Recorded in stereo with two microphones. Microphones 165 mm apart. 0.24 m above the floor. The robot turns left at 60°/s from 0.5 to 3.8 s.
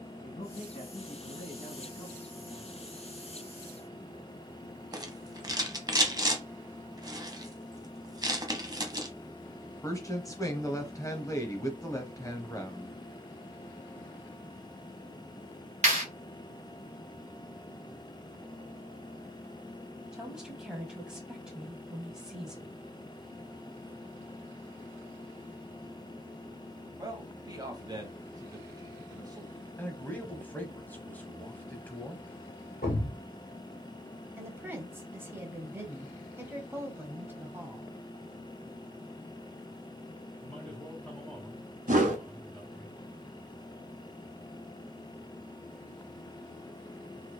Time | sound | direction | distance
0.1 | a man speaking | 120° left | 2 m
4.9 | a rattle | 25° right (ahead or behind) | 0.8 m
9.8 | a woman speaking | 20° left (ahead or behind) | 1.0 m
15.8 | a clap | 50° right (ahead or behind) | 1.9 m
20.1 | a woman speaking | 5° right (ahead or behind) | 1.8 m
27.0 | a man speaking | 25° right (ahead or behind) | 1.1 m
29.8 | a man speaking | 10° left (ahead or behind) | 1.1 m
32.8 | a thud | 75° left (ahead or behind) | 1.8 m
34.4 | a woman speaking | 15° right (ahead or behind) | 1.0 m
40.4 | a man speaking | 10° left (ahead or behind) | 2 m
41.9 | a whoosh | 60° right (ahead or behind) | 1.3 m